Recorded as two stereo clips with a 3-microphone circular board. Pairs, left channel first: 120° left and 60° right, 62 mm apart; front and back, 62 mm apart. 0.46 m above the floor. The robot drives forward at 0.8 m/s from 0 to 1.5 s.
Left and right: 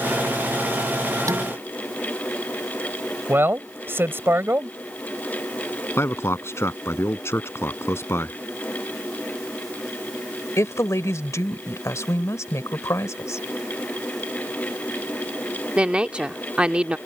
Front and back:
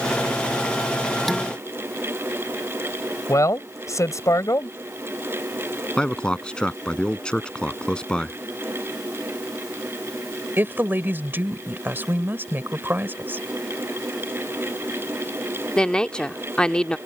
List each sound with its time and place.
1.3 s dishes clattering: 90° right
3.3 s a man speaking: 15° right
6.0 s a man speaking: 75° left
10.6 s a woman speaking: 135° left
15.8 s a woman speaking: 45° right